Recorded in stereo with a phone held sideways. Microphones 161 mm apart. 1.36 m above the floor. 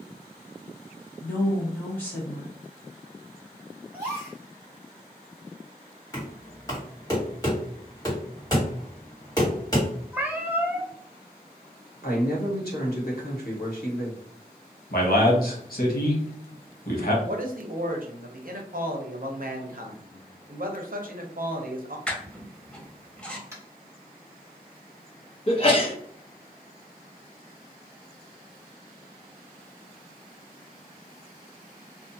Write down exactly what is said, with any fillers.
No, no, said Mark. I never returned to the country where she lived. My lads, said he, we've had... What is the origin of the inequality among mankind, and whether such inequality is...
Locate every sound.
1.2 s a woman speaking: 10° left (ahead or behind), 1.5 m
3.9 s a gasp: 15° right (ahead or behind), 1.3 m
6.1 s knocking: 20° left (ahead or behind), 1.6 m
10.1 s a cat meowing: 10° right (ahead or behind), 0.5 m
12.0 s a man speaking: 75° left (ahead or behind), 1.3 m
14.9 s a man speaking: 70° left (ahead or behind), 1.1 m
17.2 s a man speaking: 60° right (ahead or behind), 0.7 m
22.1 s a squeak: 5° left (ahead or behind), 0.8 m
23.5 s tapping: 20° right (ahead or behind), 0.9 m
25.5 s a sneeze: 35° left (ahead or behind), 1.0 m